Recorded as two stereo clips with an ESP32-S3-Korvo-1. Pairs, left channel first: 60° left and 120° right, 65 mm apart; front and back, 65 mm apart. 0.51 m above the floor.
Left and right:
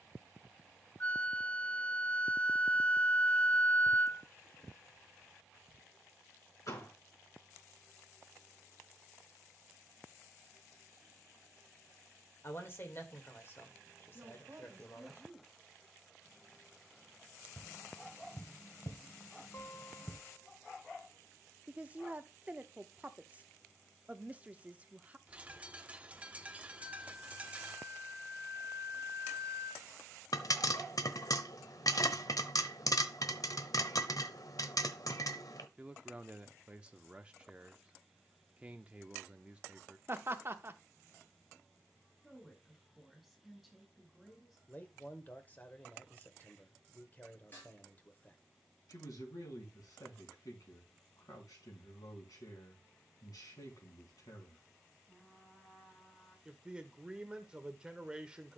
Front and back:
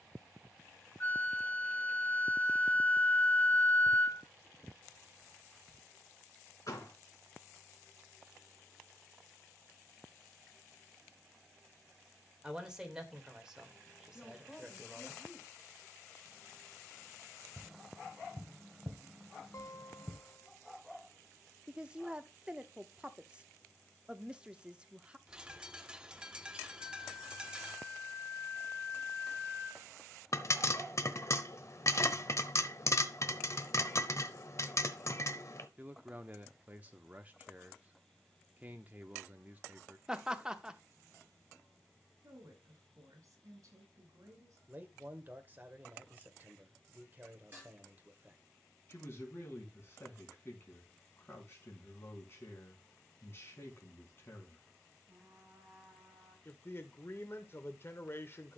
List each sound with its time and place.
1.0 s a flute: 20° left, 1.1 m
6.7 s a door slam: 30° left, 3.5 m
12.4 s a man speaking: 100° left, 2 m
14.1 s a woman speaking: 80° right, 2 m
17.6 s tapping: 110° left, 1.9 m
19.5 s a guitar: 20° left, 0.7 m
21.7 s a woman speaking: 135° right, 0.8 m
25.3 s a bird: 130° right, 0.6 m
26.8 s a flute: 30° left, 3 m
30.3 s a pop: 40° left, 0.8 m
35.8 s a man speaking: 160° right, 0.7 m
40.1 s laughter: 110° right, 0.9 m
42.2 s a woman speaking: 150° left, 5.5 m
44.7 s a man speaking: 120° left, 1.4 m
47.5 s dishes clattering: 120° left, 7 m
48.9 s a man speaking: 50° left, 4.5 m
55.1 s frying: 140° left, 8 m
56.5 s a man speaking: 50° right, 1.3 m